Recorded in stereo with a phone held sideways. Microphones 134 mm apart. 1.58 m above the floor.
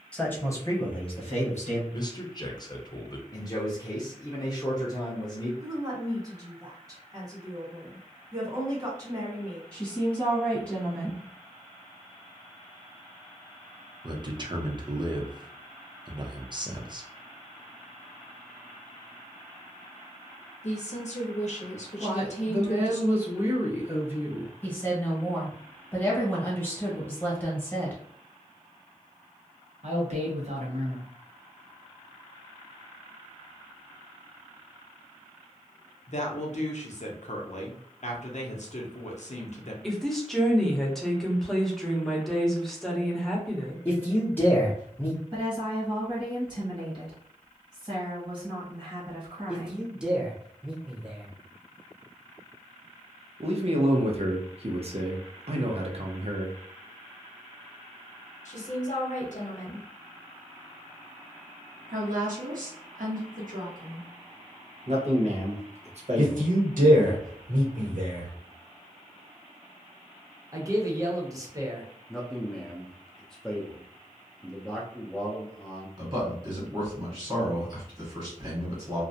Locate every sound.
0.1 s a man speaking: 5° left (ahead or behind), 0.8 m; by 1.8 s 60° left (ahead or behind), 1.1 m
1.9 s a man speaking: 30° left (ahead or behind), 0.6 m
3.3 s a man speaking: 25° left (ahead or behind), 0.5 m
5.6 s a woman speaking: 25° right (ahead or behind), 1.2 m
9.7 s a woman speaking: centre (ahead or behind), 0.9 m
14.0 s a man speaking: 35° right (ahead or behind), 0.5 m
20.6 s a woman speaking: 60° left (ahead or behind), 0.7 m
22.0 s a woman speaking: 15° right (ahead or behind), 1.0 m
24.6 s a woman speaking: 15° left (ahead or behind), 1.1 m
29.8 s a man speaking: 60° right (ahead or behind), 1.0 m
36.1 s a woman speaking: 60° left (ahead or behind), 0.7 m
39.8 s a woman speaking: centre (ahead or behind), 0.7 m
43.9 s a man speaking: 15° left (ahead or behind), 0.7 m
45.3 s a woman speaking: 30° right (ahead or behind), 1.4 m
49.5 s a man speaking: 5° right (ahead or behind), 0.7 m
53.4 s a man speaking: 50° right (ahead or behind), 0.6 m
58.5 s a woman speaking: 65° left (ahead or behind), 0.8 m
61.9 s a woman speaking: 80° right, 0.9 m
64.9 s a man speaking: 55° right (ahead or behind), 0.9 m
66.2 s a man speaking: 75° right (ahead or behind), 1.2 m
70.5 s a man speaking: 25° right (ahead or behind), 0.7 m
72.1 s a man speaking: 5° left (ahead or behind), 0.5 m
76.0 s a man speaking: 35° right (ahead or behind), 1.3 m